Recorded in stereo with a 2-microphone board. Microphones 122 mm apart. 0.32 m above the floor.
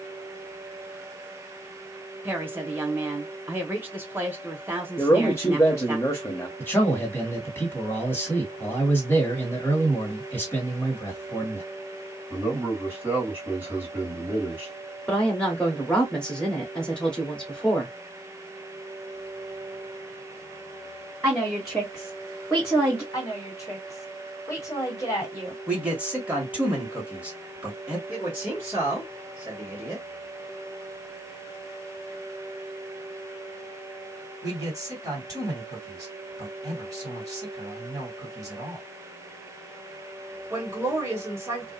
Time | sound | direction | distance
2.2 | a woman speaking | 15° right (ahead or behind) | 1.0 m
5.0 | a man speaking | 25° left (ahead or behind) | 0.9 m
6.6 | a man speaking | 15° left (ahead or behind) | 2.0 m
12.3 | a man speaking | 15° right (ahead or behind) | 1.9 m
15.1 | a woman speaking | 10° left (ahead or behind) | 1.0 m
21.2 | a woman speaking | centre (ahead or behind) | 1.6 m
23.1 | a woman speaking | 25° left (ahead or behind) | 1.7 m
25.7 | a man speaking | 10° right (ahead or behind) | 1.6 m
28.1 | a man speaking | 15° right (ahead or behind) | 1.5 m
34.4 | a man speaking | 25° right (ahead or behind) | 2.0 m
40.5 | a woman speaking | 20° right (ahead or behind) | 1.5 m